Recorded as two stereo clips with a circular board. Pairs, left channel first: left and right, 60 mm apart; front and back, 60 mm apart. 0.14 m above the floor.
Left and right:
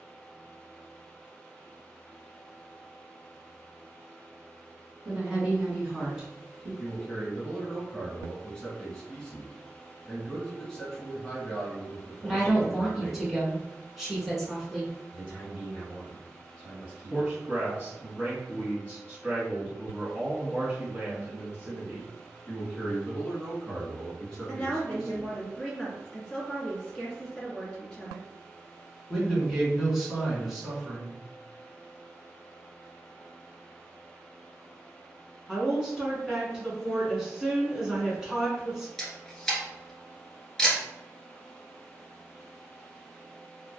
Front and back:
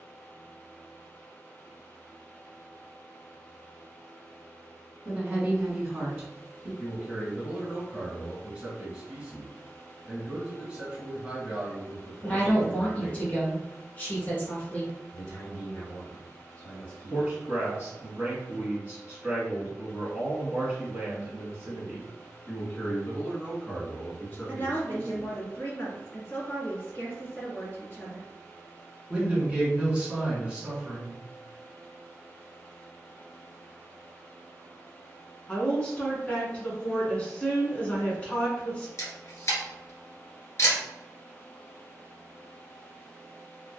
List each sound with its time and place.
5.0 s a woman speaking: 140° right, 1.4 m
6.8 s a man speaking: 135° left, 1.4 m
12.2 s a woman speaking: 15° right, 1.2 m
15.1 s a man speaking: 30° right, 1.9 m
17.1 s a man speaking: 135° right, 1.5 m
22.5 s a man speaking: straight ahead, 1.6 m
24.5 s a woman speaking: 10° left, 1.8 m
29.1 s a man speaking: 165° right, 1.4 m
35.5 s a woman speaking: 30° right, 1.1 m
39.0 s a camera shutter: 5° left, 1.8 m